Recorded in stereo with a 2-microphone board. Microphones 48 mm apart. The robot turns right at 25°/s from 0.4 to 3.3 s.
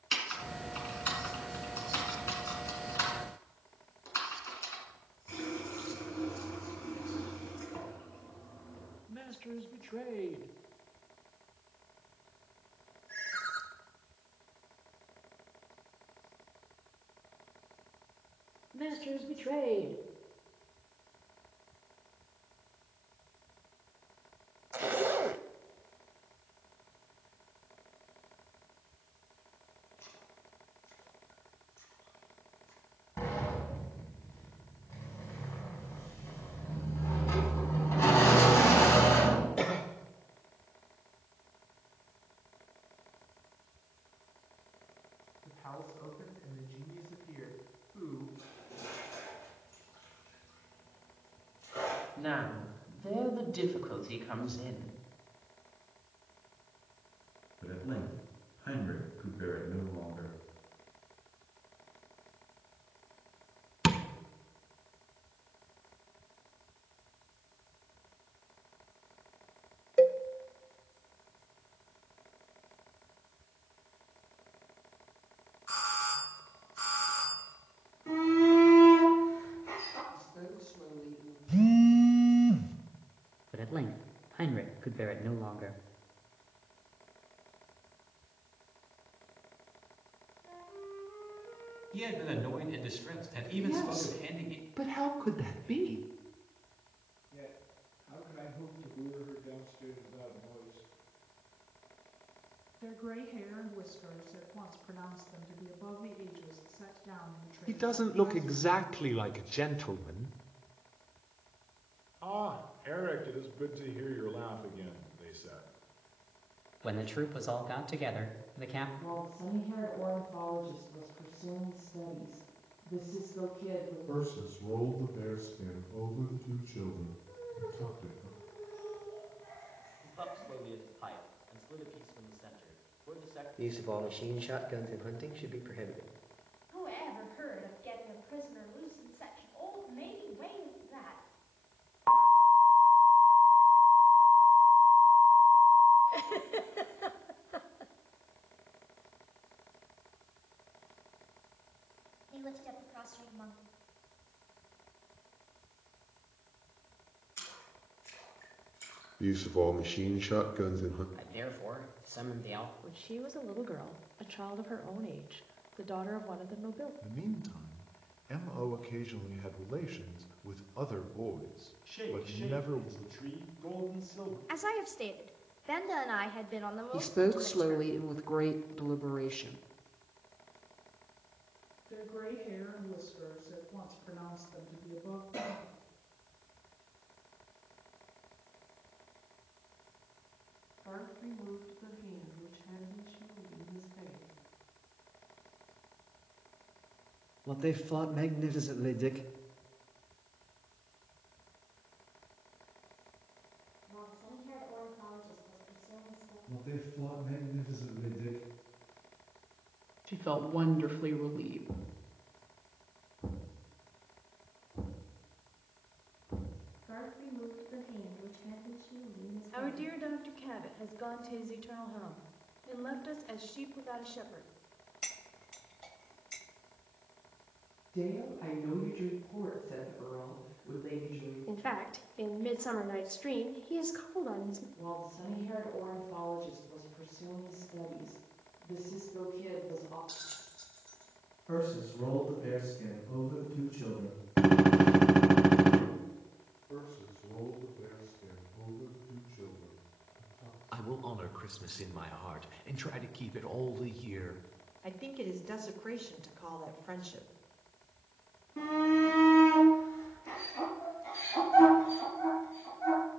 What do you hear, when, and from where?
0.1 s typing on a keyboard: 15° left (ahead or behind), 3 m; by 4.8 s 80° left, 3 m
5.3 s a running tap: 60° left (ahead or behind), 3.5 m
9.1 s a man speaking: 5° left (ahead or behind), 1.2 m
13.1 s a ringtone: 40° left (ahead or behind), 1.8 m
18.7 s a man speaking: centre (ahead or behind), 1.4 m
24.7 s a zipper: 45° right (ahead or behind), 0.5 m
30.0 s a splash: 65° left (ahead or behind), 8.5 m
33.2 s a sliding door: 70° left (ahead or behind), 3 m
39.6 s a cough: 25° left (ahead or behind), 1.1 m
45.5 s a man speaking: 50° left (ahead or behind), 4 m
48.4 s cutlery clinking: 85° left, 6.5 m
52.2 s a woman speaking: 5° right (ahead or behind), 3 m
57.6 s a man speaking: 60° left (ahead or behind), 6.5 m
63.9 s tapping: 5° right (ahead or behind), 0.9 m
70.0 s a cowbell: 20° left (ahead or behind), 0.8 m
75.7 s a doorbell: 70° left (ahead or behind), 8 m
78.1 s a shout: 70° left (ahead or behind), 8.5 m
80.1 s a woman speaking: 35° left (ahead or behind), 2.5 m
81.5 s a phone buzzing: 10° right (ahead or behind), 1.0 m
83.5 s a man speaking: 25° right (ahead or behind), 0.9 m
90.4 s a flute: 85° left, 3.5 m
91.9 s a man speaking: 5° right (ahead or behind), 3 m
93.6 s a woman speaking: centre (ahead or behind), 1.3 m
97.3 s a man speaking: 75° left (ahead or behind), 7 m
102.8 s a woman speaking: 20° left (ahead or behind), 4 m
107.7 s a man speaking: 20° left (ahead or behind), 0.8 m
112.2 s a man speaking: 35° right (ahead or behind), 1.5 m
116.8 s a man speaking: 5° left (ahead or behind), 1.7 m
119.0 s a woman speaking: 75° left (ahead or behind), 4.5 m
124.1 s a man speaking: 60° left (ahead or behind), 8 m
127.3 s laughter: 75° left (ahead or behind), 6 m
130.0 s a man speaking: 20° right (ahead or behind), 2 m
133.6 s a man speaking: 20° right (ahead or behind), 1.4 m
136.7 s a woman speaking: 40° left (ahead or behind), 3.5 m
142.1 s an alarm: 25° left (ahead or behind), 2.5 m
146.1 s a giggle: 60° left (ahead or behind), 0.6 m
152.3 s a woman speaking: 10° right (ahead or behind), 3 m
157.4 s a splash: 70° left (ahead or behind), 5 m
159.2 s a man speaking: 5° right (ahead or behind), 1.0 m
161.2 s a man speaking: 55° right (ahead or behind), 1.5 m
162.8 s a woman speaking: 20° right (ahead or behind), 0.9 m
167.0 s a man speaking: centre (ahead or behind), 1.3 m
171.9 s a man speaking: centre (ahead or behind), 3 m
174.5 s a woman speaking: 5° left (ahead or behind), 0.9 m
176.9 s a woman speaking: 20° left (ahead or behind), 0.8 m
181.9 s a woman speaking: 80° left, 4.5 m
185.3 s a cough: 70° left (ahead or behind), 6.5 m
190.8 s a woman speaking: 60° left (ahead or behind), 3.5 m
197.5 s a man speaking: 15° right (ahead or behind), 1.0 m
203.9 s a woman speaking: 80° left, 7 m
206.5 s a man speaking: 70° left (ahead or behind), 7 m
210.1 s a woman speaking: 40° right (ahead or behind), 1.4 m
211.7 s a thud: 50° left (ahead or behind), 3 m
216.9 s a woman speaking: 70° left (ahead or behind), 5.5 m
219.5 s a woman speaking: 15° left (ahead or behind), 1.8 m
225.0 s cutlery clinking: 10° left (ahead or behind), 1.4 m
227.9 s a woman speaking: 65° left (ahead or behind), 3.5 m
231.5 s a woman speaking: 25° left (ahead or behind), 1.3 m
234.8 s a woman speaking: 80° left, 8 m
240.1 s a bell: 20° left (ahead or behind), 2.5 m
241.5 s a man speaking: 70° left (ahead or behind), 4 m
244.4 s a gunshot: 5° right (ahead or behind), 1.1 m
246.7 s a man speaking: 75° left (ahead or behind), 7 m
250.7 s a man speaking: 5° left (ahead or behind), 1.5 m
254.8 s a woman speaking: 10° right (ahead or behind), 1.6 m
258.6 s a shout: 75° left (ahead or behind), 6.5 m